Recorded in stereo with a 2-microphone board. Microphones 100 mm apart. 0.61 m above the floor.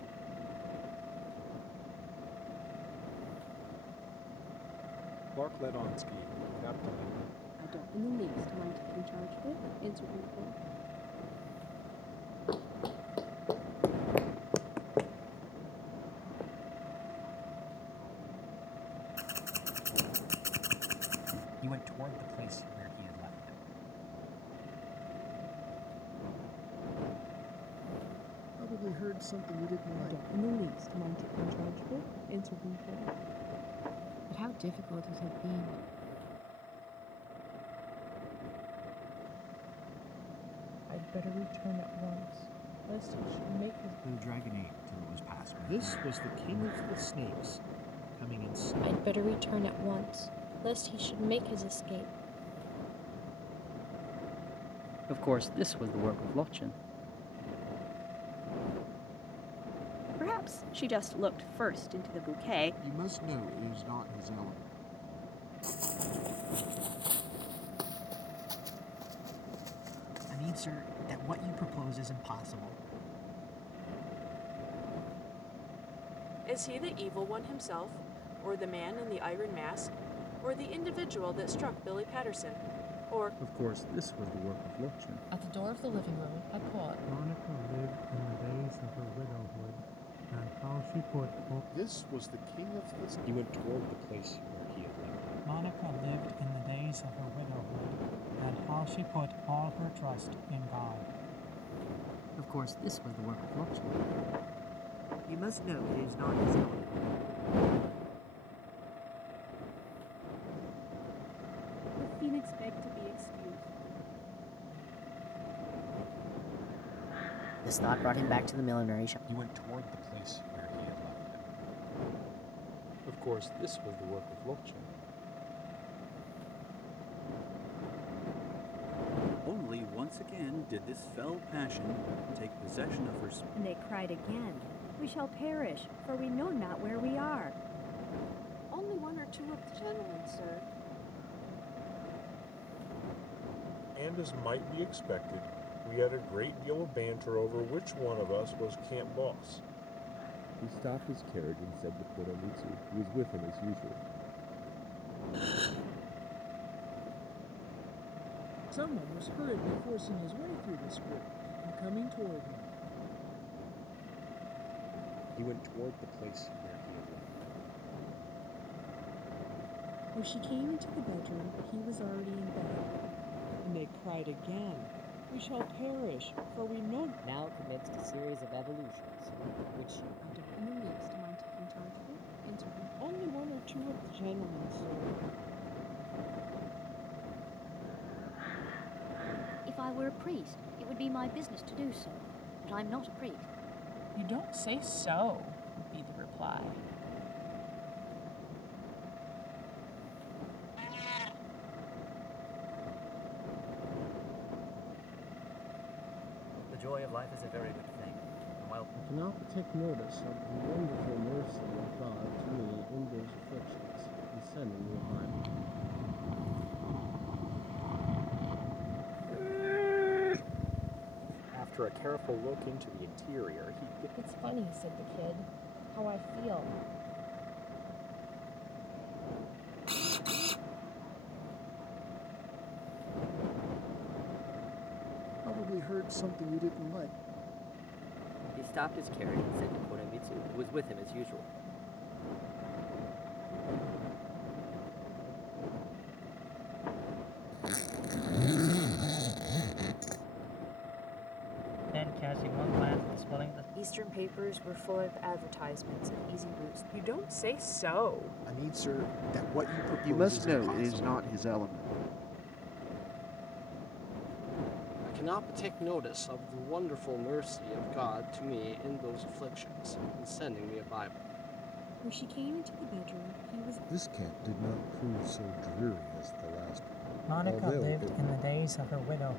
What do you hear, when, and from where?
5.4 s a man speaking: 20° left (ahead or behind); by 7.2 s 40° left (ahead or behind)
7.6 s a woman speaking: 50° right (ahead or behind)
12.5 s running footsteps: 50° left (ahead or behind); by 16.5 s 5° right (ahead or behind)
19.2 s scissors: 30° right (ahead or behind)
21.6 s a man speaking: 25° right (ahead or behind)
28.6 s a man speaking: 35° right (ahead or behind)
29.9 s a woman speaking: 30° right (ahead or behind)
34.3 s a woman speaking: 10° right (ahead or behind)
40.9 s a woman speaking: 40° right (ahead or behind)
44.0 s a man speaking: 25° left (ahead or behind)
45.7 s a man speaking: 75° right (ahead or behind)
48.8 s a woman speaking: 70° right (ahead or behind)
55.1 s a man speaking: 10° right (ahead or behind)
60.2 s a woman speaking: 5° right (ahead or behind)
62.8 s a woman speaking: 65° right (ahead or behind)
65.6 s running footsteps: 70° right (ahead or behind); by 70.6 s 30° right (ahead or behind)
70.3 s a man speaking: 5° left (ahead or behind)
76.5 s a woman speaking: centre (ahead or behind)
83.4 s a man speaking: 30° right (ahead or behind)
85.3 s a woman speaking: 65° right (ahead or behind)
87.1 s a man speaking: 25° right (ahead or behind)
91.7 s a man speaking: 45° left (ahead or behind)
93.3 s a man speaking: 85° right
95.5 s a man speaking: 80° right
102.4 s a man speaking: 35° left (ahead or behind)
105.3 s a woman speaking: 20° left (ahead or behind)
112.0 s a woman speaking: 25° left (ahead or behind)
117.7 s a man speaking: 35° left (ahead or behind)
119.3 s a man speaking: 45° right (ahead or behind)
123.1 s a man speaking: 55° right (ahead or behind)
129.5 s a man speaking: 20° right (ahead or behind)
133.6 s a woman speaking: 20° left (ahead or behind)
138.7 s a woman speaking: 45° left (ahead or behind)
144.0 s a man speaking: 50° left (ahead or behind)
150.6 s a man speaking: 45° right (ahead or behind)
155.3 s a gasp: 85° right
158.7 s a woman speaking: 50° right (ahead or behind)
165.4 s a man speaking: 35° left (ahead or behind)
170.2 s a woman speaking: 60° right (ahead or behind)
173.6 s a woman speaking: 65° right (ahead or behind)
177.2 s a man speaking: 40° right (ahead or behind)
180.2 s a woman speaking: 40° right (ahead or behind)
183.0 s a woman speaking: 80° right
189.7 s a woman speaking: 10° right (ahead or behind)
194.2 s a woman speaking: 60° right (ahead or behind)
200.8 s a cat meowing: 75° left (ahead or behind)
206.7 s a man speaking: 20° left (ahead or behind)
208.9 s a man speaking: 45° right (ahead or behind)
214.8 s snoring: 80° right
219.1 s a cat meowing: 20° right (ahead or behind)
221.5 s a man speaking: 40° right (ahead or behind)
224.2 s a woman speaking: 70° right (ahead or behind)
229.9 s a drill: 70° right (ahead or behind)
235.4 s a man speaking: 25° right (ahead or behind)
238.6 s a man speaking: 15° right (ahead or behind)
247.5 s a zipper: 40° left (ahead or behind)
251.9 s a man speaking: 15° left (ahead or behind)
253.8 s a woman speaking: 25° right (ahead or behind)
256.9 s a woman speaking: 25° left (ahead or behind)
258.5 s a man speaking: 35° left (ahead or behind)
260.0 s a woman speaking: 15° right (ahead or behind)
265.1 s a man speaking: 5° left (ahead or behind)
272.0 s a woman speaking: 75° right (ahead or behind)
273.9 s a man speaking: 35° left (ahead or behind)
277.3 s a man speaking: 40° left (ahead or behind)